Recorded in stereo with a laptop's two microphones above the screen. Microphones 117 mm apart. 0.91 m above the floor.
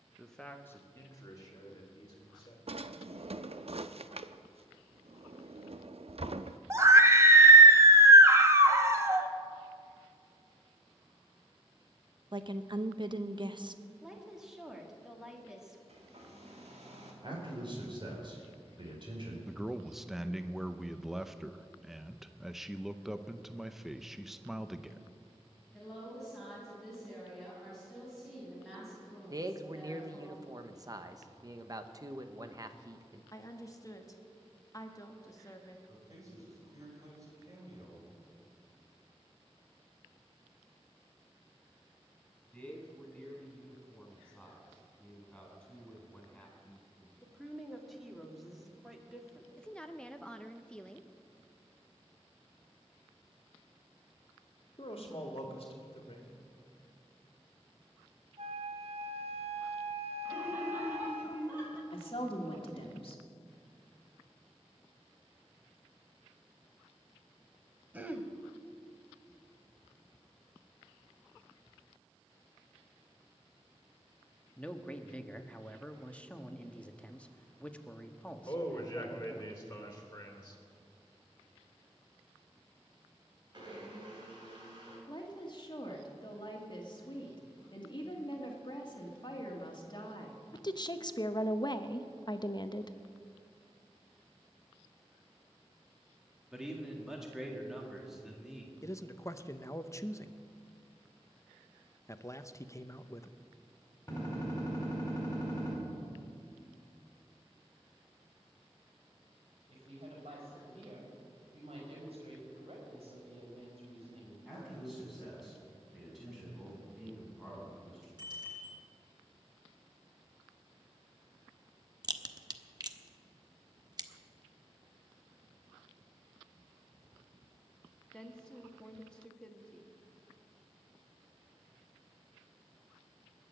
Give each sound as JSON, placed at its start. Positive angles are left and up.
{"t": 0.2, "sound": "a man speaking", "side_deg": -5, "distance_m": 0.7}
{"t": 2.7, "sound": "a drawer", "side_deg": -60, "distance_m": 0.5}
{"t": 6.7, "sound": "a scream", "side_deg": -25, "distance_m": 1.7}
{"t": 12.3, "sound": "a woman speaking", "side_deg": -45, "distance_m": 0.7}
{"t": 14.0, "sound": "a woman speaking", "side_deg": -5, "distance_m": 1.5}
{"t": 15.9, "sound": "a hair dryer", "side_deg": -70, "distance_m": 2.5}
{"t": 17.2, "sound": "a man speaking", "side_deg": -45, "distance_m": 4.0}
{"t": 19.5, "sound": "a man speaking", "side_deg": -5, "distance_m": 0.5}
{"t": 25.7, "sound": "a woman speaking", "side_deg": 0, "distance_m": 6.0}
{"t": 29.3, "sound": "a man speaking", "side_deg": -35, "distance_m": 0.9}
{"t": 33.3, "sound": "a woman speaking", "side_deg": 30, "distance_m": 1.0}
{"t": 35.9, "sound": "a man speaking", "side_deg": -30, "distance_m": 4.0}
{"t": 42.5, "sound": "a man speaking", "side_deg": 10, "distance_m": 6.0}
{"t": 47.2, "sound": "a woman speaking", "side_deg": 0, "distance_m": 2.5}
{"t": 49.6, "sound": "a woman speaking", "side_deg": 10, "distance_m": 0.6}
{"t": 54.8, "sound": "a man speaking", "side_deg": 50, "distance_m": 1.9}
{"t": 58.4, "sound": "a flute", "side_deg": -60, "distance_m": 1.4}
{"t": 60.2, "sound": "laughter", "side_deg": -15, "distance_m": 6.0}
{"t": 61.9, "sound": "a woman speaking", "side_deg": 45, "distance_m": 1.8}
{"t": 67.9, "sound": "throat clearing", "side_deg": -15, "distance_m": 0.9}
{"t": 74.6, "sound": "a man speaking", "side_deg": 10, "distance_m": 1.3}
{"t": 78.5, "sound": "a man speaking", "side_deg": 25, "distance_m": 3.0}
{"t": 83.5, "sound": "a blender", "side_deg": -45, "distance_m": 3.0}
{"t": 85.1, "sound": "a woman speaking", "side_deg": 40, "distance_m": 1.9}
{"t": 90.5, "sound": "a woman speaking", "side_deg": 40, "distance_m": 0.8}
{"t": 96.5, "sound": "a man speaking", "side_deg": -5, "distance_m": 1.9}
{"t": 98.8, "sound": "a man speaking", "side_deg": 25, "distance_m": 0.8}
{"t": 104.1, "sound": "a gunshot", "side_deg": 25, "distance_m": 4.0}
{"t": 109.7, "sound": "a woman speaking", "side_deg": -60, "distance_m": 5.0}
{"t": 114.5, "sound": "a man speaking", "side_deg": 0, "distance_m": 6.0}
{"t": 118.2, "sound": "a bicycle bell", "side_deg": -40, "distance_m": 8.0}
{"t": 122.0, "sound": "a crack", "side_deg": -35, "distance_m": 0.6}
{"t": 128.1, "sound": "a woman speaking", "side_deg": 10, "distance_m": 1.8}